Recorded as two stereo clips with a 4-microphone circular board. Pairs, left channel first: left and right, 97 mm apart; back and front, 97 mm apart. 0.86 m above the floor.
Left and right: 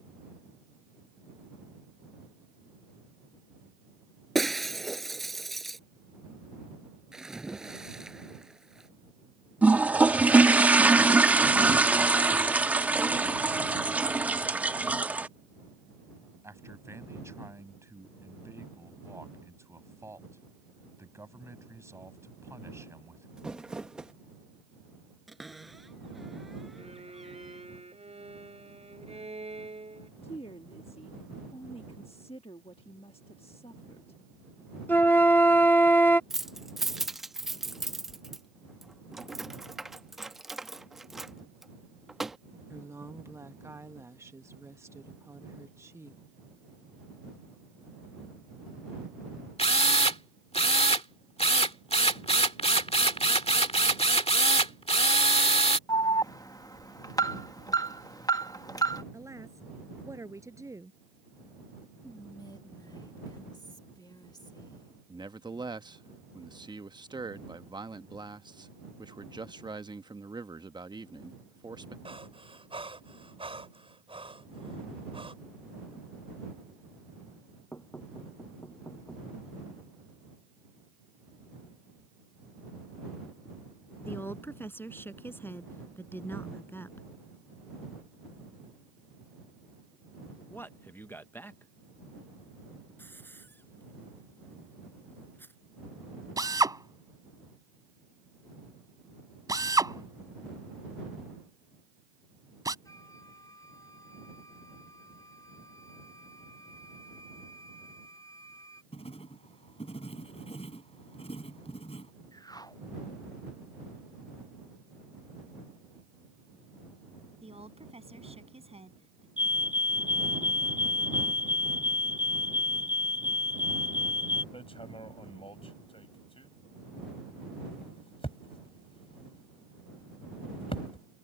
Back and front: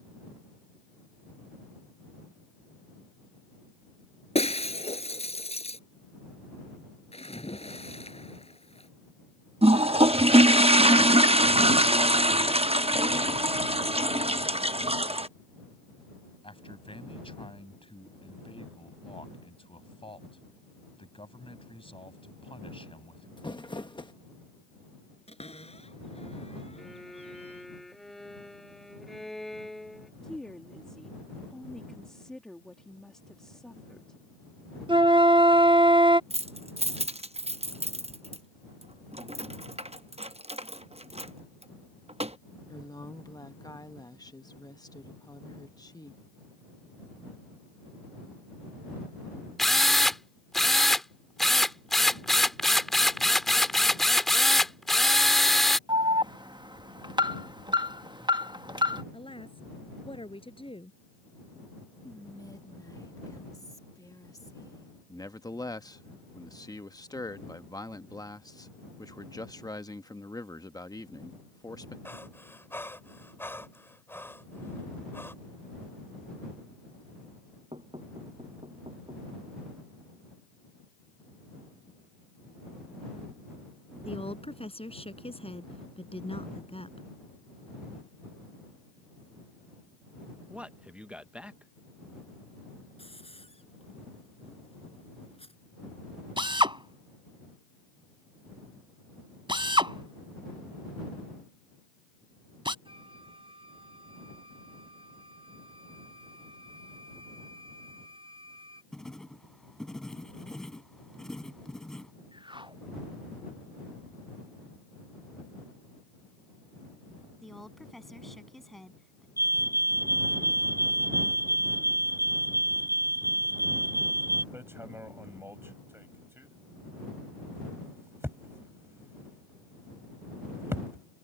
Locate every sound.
4.3 s breaking glass: straight behind
7.1 s a splash: 175° right
9.6 s a toilet flushing: 15° right
16.4 s a man speaking: 155° right
23.4 s crumpling: 170° right
25.3 s a cupboard door: straight behind
26.8 s a violin: 95° right
30.2 s a woman speaking: 95° left
34.9 s a flute: 20° left
36.3 s keys jangling: 5° right
42.7 s a woman speaking: 145° right
49.6 s a drill: 95° left
55.9 s an alarm: 40° left
59.1 s a woman speaking: 150° right
62.0 s whispering: 130° left
65.1 s a man speaking: 130° right
72.0 s breathing: 115° right
77.7 s knocking: 20° left
84.0 s a woman speaking: 160° left
90.5 s a man speaking: 60° left
93.0 s a hiss: 160° left
96.4 s a drill: 35° right
102.8 s a flute: 35° left
108.9 s writing: 95° left
112.3 s a whoosh: 40° left
117.4 s a woman speaking: 90° right
119.4 s a fire alarm: 55° left
124.5 s hammering: 65° left